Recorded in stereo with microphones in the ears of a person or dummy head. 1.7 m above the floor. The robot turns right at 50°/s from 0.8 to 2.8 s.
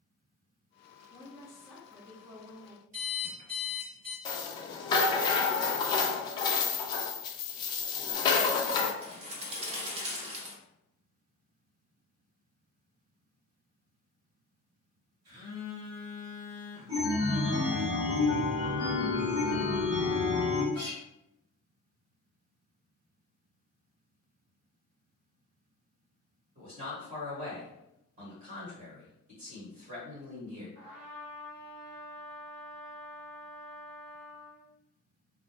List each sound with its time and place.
1.1 s a woman speaking: 140° left, 1.0 m; by 2.8 s 135° right, 1.0 m
2.9 s an alarm clock: 50° right (ahead or behind), 1.7 m
4.2 s a rattle: 25° left (ahead or behind), 0.5 m
9.0 s a bird: 40° right (ahead or behind), 0.6 m
15.2 s a phone buzzing: 35° right (ahead or behind), 1.3 m
16.9 s a chime: 25° right (ahead or behind), 0.8 m
20.7 s a guitar: 65° right (ahead or behind), 1.0 m
26.6 s a man speaking: 50° right (ahead or behind), 1.3 m
30.8 s a trumpet: 55° right (ahead or behind), 1.1 m